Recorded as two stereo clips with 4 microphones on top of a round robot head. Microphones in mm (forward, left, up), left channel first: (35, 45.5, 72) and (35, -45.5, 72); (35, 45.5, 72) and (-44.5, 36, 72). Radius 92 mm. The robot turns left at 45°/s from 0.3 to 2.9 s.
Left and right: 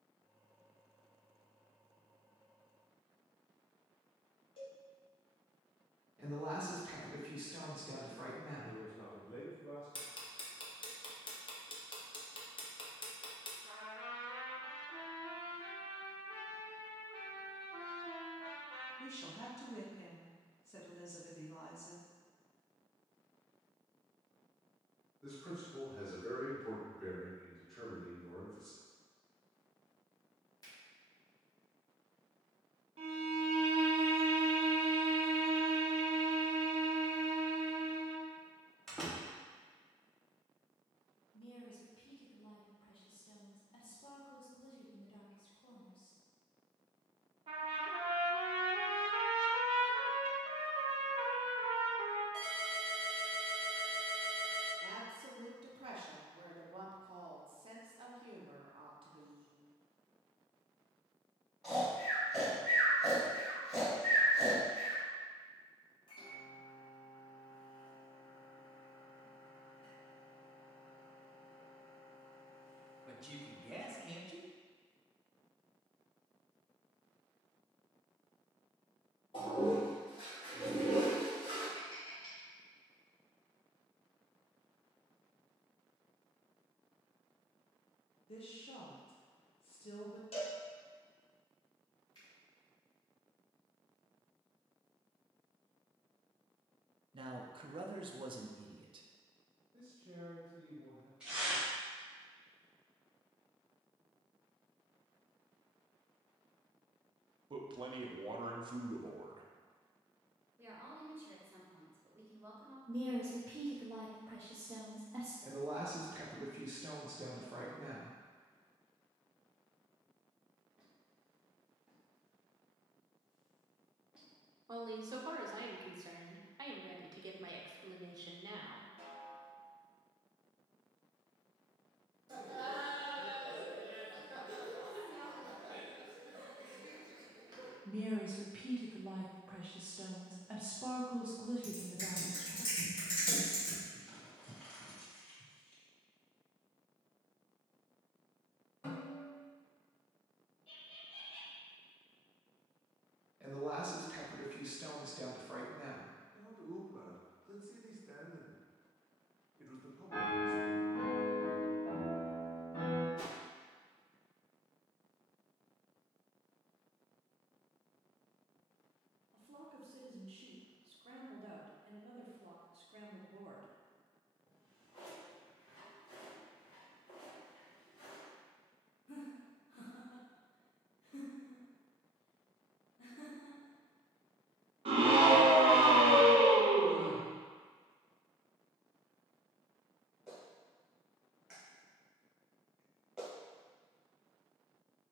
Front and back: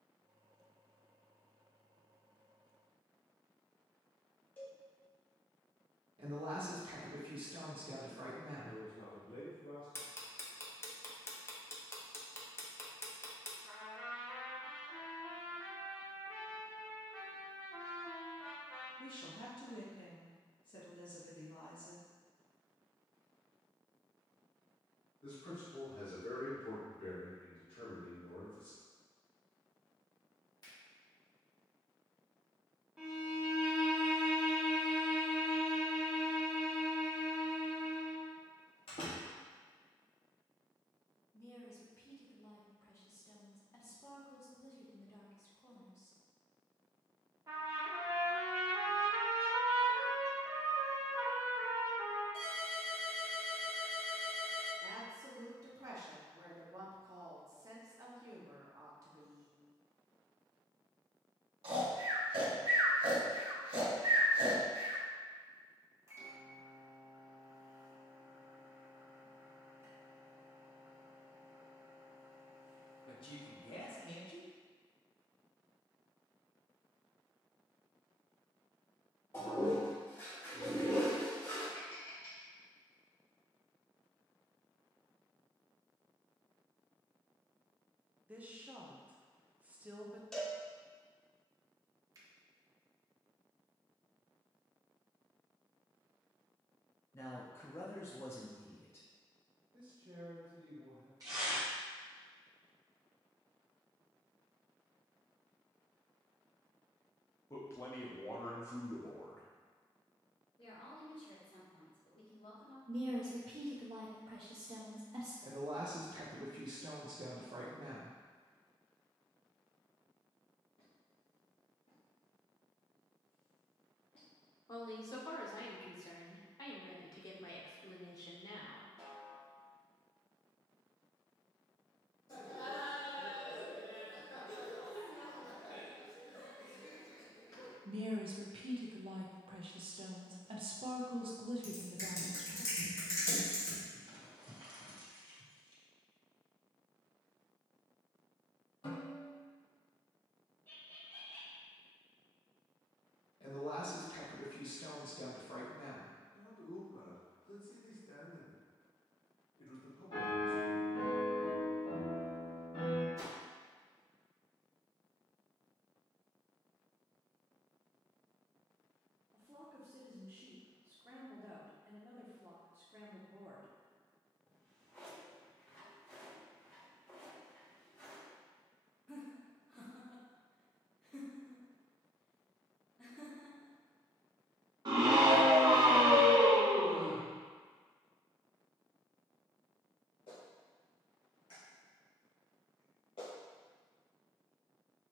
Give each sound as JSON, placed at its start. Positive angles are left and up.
{"t": 4.6, "sound": "a cowbell", "azimuth_deg": 75, "distance_m": 0.8}
{"t": 6.2, "sound": "a woman speaking", "azimuth_deg": -170, "distance_m": 1.1}
{"t": 8.6, "sound": "a man speaking", "azimuth_deg": 25, "distance_m": 1.1}
{"t": 9.9, "sound": "ticking", "azimuth_deg": 65, "distance_m": 0.9}
{"t": 13.6, "sound": "a trumpet", "azimuth_deg": -80, "distance_m": 1.1}
{"t": 19.0, "sound": "a woman speaking", "azimuth_deg": 30, "distance_m": 2.0}
{"t": 25.2, "sound": "a man speaking", "azimuth_deg": 0, "distance_m": 1.9}
{"t": 30.6, "sound": "a finger snap", "azimuth_deg": 40, "distance_m": 2.0}
{"t": 33.0, "sound": "a violin", "azimuth_deg": -90, "distance_m": 0.6}
{"t": 38.9, "sound": "a door slam", "azimuth_deg": 5, "distance_m": 1.4}
{"t": 41.3, "sound": "a woman speaking", "azimuth_deg": 65, "distance_m": 1.0}
{"t": 47.5, "sound": "a trumpet", "azimuth_deg": -115, "distance_m": 0.9}
{"t": 52.3, "sound": "a ringtone", "azimuth_deg": 5, "distance_m": 1.8}
{"t": 54.8, "sound": "a woman speaking", "azimuth_deg": -120, "distance_m": 0.8}
{"t": 61.6, "sound": "snoring", "azimuth_deg": 180, "distance_m": 1.5}
{"t": 66.1, "sound": "a microwave", "azimuth_deg": 135, "distance_m": 1.2}
{"t": 73.1, "sound": "a man speaking", "azimuth_deg": -5, "distance_m": 1.1}
{"t": 79.3, "sound": "a toilet flushing", "azimuth_deg": 60, "distance_m": 1.9}
{"t": 81.8, "sound": "tapping", "azimuth_deg": 55, "distance_m": 1.9}
{"t": 88.3, "sound": "a woman speaking", "azimuth_deg": 115, "distance_m": 0.9}
{"t": 90.3, "sound": "a cowbell", "azimuth_deg": 90, "distance_m": 1.3}
{"t": 92.1, "sound": "a finger snap", "azimuth_deg": 145, "distance_m": 0.5}
{"t": 97.1, "sound": "a man speaking", "azimuth_deg": -60, "distance_m": 0.5}
{"t": 99.7, "sound": "a man speaking", "azimuth_deg": -135, "distance_m": 1.4}
{"t": 101.2, "sound": "tearing paper", "azimuth_deg": -170, "distance_m": 0.9}
{"t": 107.5, "sound": "a man speaking", "azimuth_deg": -55, "distance_m": 0.6}
{"t": 110.6, "sound": "a woman speaking", "azimuth_deg": -25, "distance_m": 1.2}
{"t": 112.9, "sound": "a woman speaking", "azimuth_deg": -145, "distance_m": 0.9}
{"t": 115.4, "sound": "a woman speaking", "azimuth_deg": -150, "distance_m": 0.7}
{"t": 120.8, "sound": "a squeak", "azimuth_deg": -10, "distance_m": 1.2}
{"t": 124.7, "sound": "a woman speaking", "azimuth_deg": -45, "distance_m": 0.9}
{"t": 129.0, "sound": "a snare drum", "azimuth_deg": -110, "distance_m": 0.9}
{"t": 132.3, "sound": "laughter", "azimuth_deg": -40, "distance_m": 1.1}
{"t": 137.8, "sound": "a woman speaking", "azimuth_deg": -170, "distance_m": 0.7}
{"t": 141.6, "sound": "typing on a keyboard", "azimuth_deg": 55, "distance_m": 1.9}
{"t": 143.9, "sound": "crumpling", "azimuth_deg": 165, "distance_m": 1.4}
{"t": 148.8, "sound": "a snare drum", "azimuth_deg": 25, "distance_m": 1.9}
{"t": 150.7, "sound": "laughter", "azimuth_deg": 75, "distance_m": 1.7}
{"t": 153.4, "sound": "a woman speaking", "azimuth_deg": -10, "distance_m": 1.6}
{"t": 156.3, "sound": "a man speaking", "azimuth_deg": -10, "distance_m": 1.4}
{"t": 160.1, "sound": "a piano", "azimuth_deg": 30, "distance_m": 1.4}
{"t": 163.2, "sound": "a whoosh", "azimuth_deg": 145, "distance_m": 0.8}
{"t": 169.3, "sound": "a woman speaking", "azimuth_deg": -105, "distance_m": 0.8}
{"t": 174.5, "sound": "a drawer", "azimuth_deg": 70, "distance_m": 1.5}
{"t": 179.1, "sound": "laughter", "azimuth_deg": 90, "distance_m": 0.8}
{"t": 184.8, "sound": "a scream", "azimuth_deg": -125, "distance_m": 0.8}
{"t": 190.3, "sound": "a clap", "azimuth_deg": -5, "distance_m": 2.0}